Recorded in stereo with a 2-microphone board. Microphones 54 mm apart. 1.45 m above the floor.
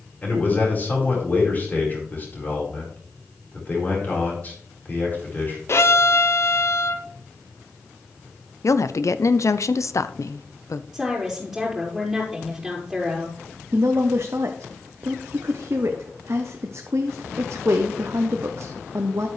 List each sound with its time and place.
0.2 s a man speaking: 35° left (ahead or behind), 4.5 m
5.7 s a violin: 55° left (ahead or behind), 0.6 m
8.6 s a woman speaking: 70° left (ahead or behind), 0.6 m
10.9 s a woman speaking: centre (ahead or behind), 4.5 m
13.7 s a woman speaking: 55° right (ahead or behind), 0.8 m